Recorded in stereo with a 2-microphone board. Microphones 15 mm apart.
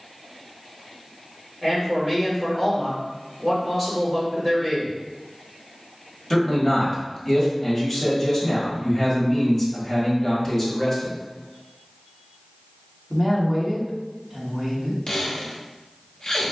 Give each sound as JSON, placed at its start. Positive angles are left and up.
{"t": 1.6, "sound": "a man speaking", "side_deg": 0, "distance_m": 1.7}
{"t": 6.3, "sound": "a man speaking", "side_deg": 30, "distance_m": 1.2}
{"t": 13.1, "sound": "a woman speaking", "side_deg": -40, "distance_m": 1.6}
{"t": 15.1, "sound": "a squeak", "side_deg": 65, "distance_m": 1.0}